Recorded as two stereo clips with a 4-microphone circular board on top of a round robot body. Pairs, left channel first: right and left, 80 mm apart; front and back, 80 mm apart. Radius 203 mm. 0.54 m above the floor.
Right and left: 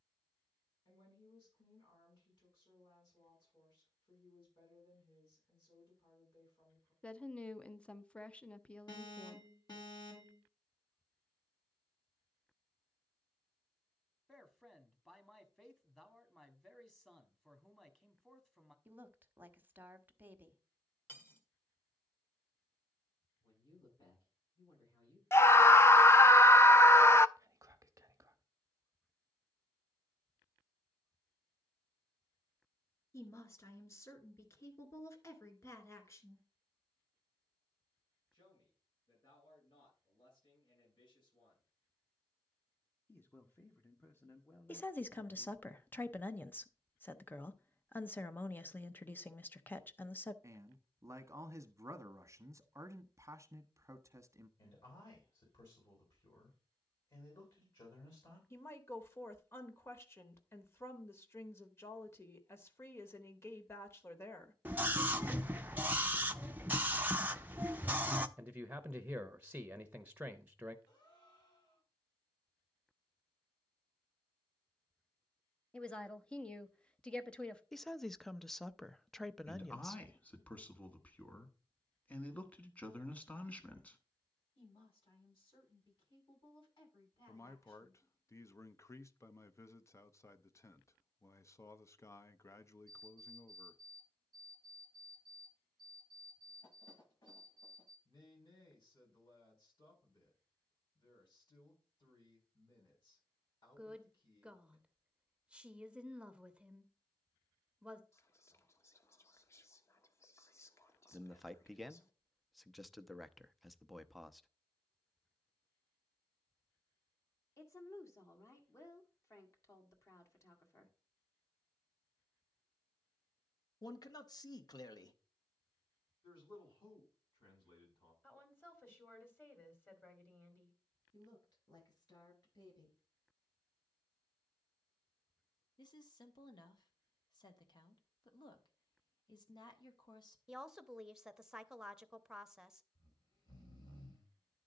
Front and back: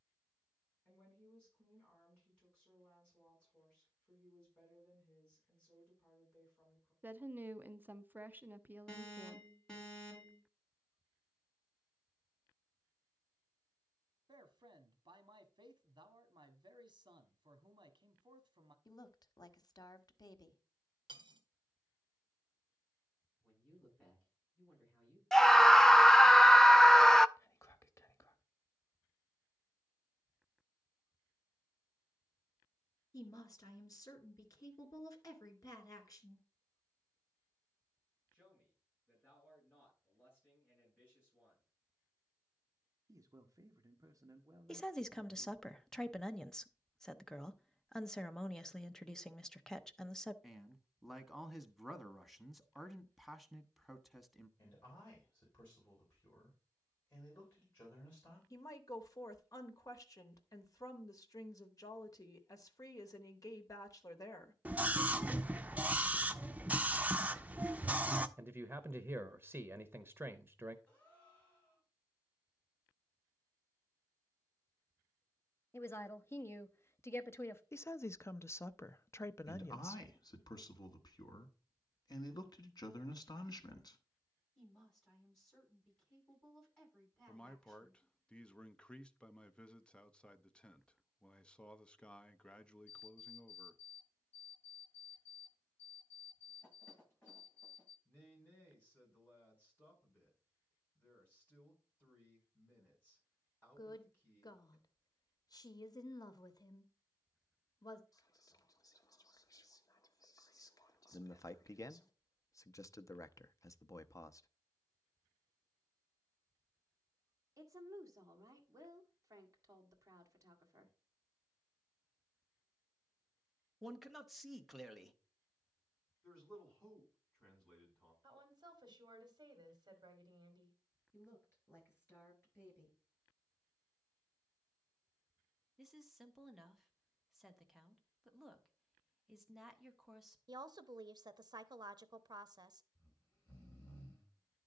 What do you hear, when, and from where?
0.8 s a woman speaking: 75° right, 6 m
7.0 s a woman speaking: 150° right, 0.7 m
8.9 s an alarm: 80° right, 3.5 m
14.3 s a man speaking: 175° right, 1.6 m
18.9 s a woman speaking: 25° left, 1.1 m
21.1 s cutlery clinking: 155° right, 1.4 m
23.4 s a man speaking: 75° right, 7 m
25.3 s a scream: 80° right, 0.6 m
27.4 s whispering: 45° left, 1.2 m
33.1 s a woman speaking: 40° right, 2.5 m
38.3 s a man speaking: 70° right, 7.5 m
43.1 s a man speaking: 145° right, 1.2 m
44.7 s a woman speaking: 75° right, 0.9 m
50.4 s a man speaking: 90° left, 1.2 m
54.6 s a man speaking: 65° right, 3.5 m
58.5 s a woman speaking: 40° right, 1.6 m
64.7 s a scream: 130° left, 0.7 m
68.4 s a man speaking: 145° left, 0.9 m
70.9 s a gasp: 70° right, 4 m
75.7 s a woman speaking: 25° right, 1.0 m
77.7 s a woman speaking: 5° right, 0.7 m
79.5 s a man speaking: 20° right, 1.6 m
84.5 s a woman speaking: 75° right, 8 m
87.3 s a man speaking: 70° right, 0.8 m
92.9 s an alarm clock: 65° right, 8 m
98.0 s a man speaking: 70° right, 5 m
103.8 s a woman speaking: 15° left, 1.1 m
108.1 s whispering: 40° right, 1.2 m
111.1 s a man speaking: straight ahead, 0.8 m
117.6 s a woman speaking: 135° right, 2 m
123.8 s a man speaking: 95° right, 1.2 m
126.2 s a man speaking: 75° right, 6 m
128.2 s a woman speaking: 155° right, 2.5 m
131.1 s a woman speaking: 60° right, 7 m
135.8 s a woman speaking: 95° right, 1.5 m
140.5 s a woman speaking: 170° left, 0.9 m
142.9 s snoring: 60° right, 2.5 m